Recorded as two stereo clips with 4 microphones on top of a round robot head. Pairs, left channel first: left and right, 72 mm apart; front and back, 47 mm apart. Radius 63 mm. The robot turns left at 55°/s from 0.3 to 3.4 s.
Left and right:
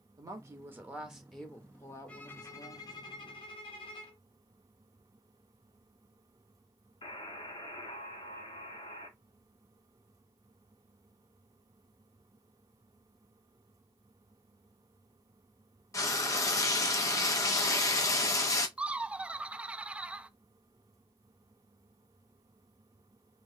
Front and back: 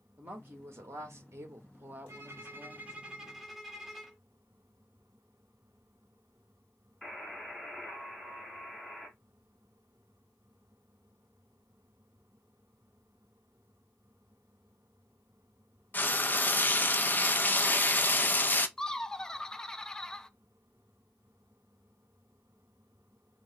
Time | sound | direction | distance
0.2 | a woman speaking | 130° right | 1.7 m
2.1 | a violin | 165° left | 1.1 m
7.0 | a buzzer | 85° left | 2.5 m
15.9 | frying | 45° left | 0.7 m
18.8 | laughter | 50° right | 0.5 m